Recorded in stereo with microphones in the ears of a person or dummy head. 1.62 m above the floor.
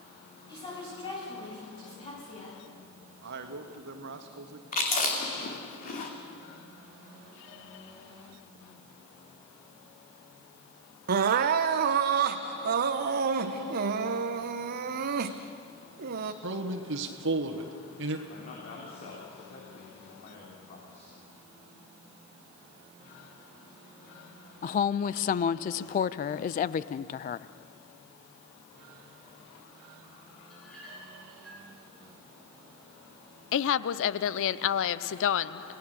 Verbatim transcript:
He suffers dreadfully from dyspepsia. I wrote to them rascals again. Parliament is full of it. And it A home with someone to support her is everything to her. Ahab was evidently an ally of Sidon,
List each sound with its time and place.
0.5 s a woman speaking: 30° left (ahead or behind), 7 m; by 2.6 s 40° left (ahead or behind), 8.5 m
3.2 s a man speaking: 55° right (ahead or behind), 1.8 m
4.7 s chewing: 45° left (ahead or behind), 2.5 m
11.1 s crying: 45° right (ahead or behind), 1.0 m
16.4 s a man speaking: 70° right (ahead or behind), 1.4 m
18.3 s a man speaking: 45° left (ahead or behind), 3.5 m
24.6 s a woman speaking: 40° left (ahead or behind), 0.7 m
30.5 s a clink: 5° left (ahead or behind), 7 m
33.5 s a woman speaking: 70° left (ahead or behind), 0.7 m